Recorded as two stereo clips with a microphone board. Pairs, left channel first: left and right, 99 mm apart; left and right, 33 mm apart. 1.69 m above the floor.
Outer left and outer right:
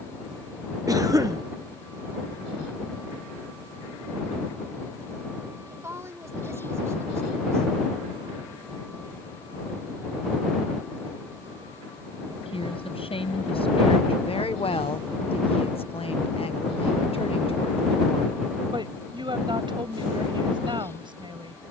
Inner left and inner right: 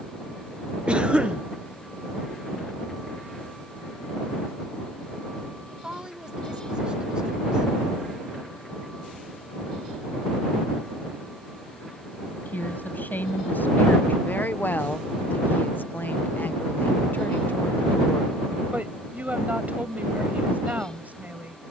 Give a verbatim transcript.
Here's a shaman describing very well to explain angrily, turning toward the door. But you have not told me what you have found, Miss Mary.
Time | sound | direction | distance
0.9 | a cough | 35° right (ahead or behind) | ?
5.7 | a woman speaking | 30° right (ahead or behind) | ?
12.4 | a woman speaking | 70° left (ahead or behind) | ?
14.2 | a woman speaking | 75° left (ahead or behind) | ?
18.7 | a woman speaking | 55° right (ahead or behind) | ?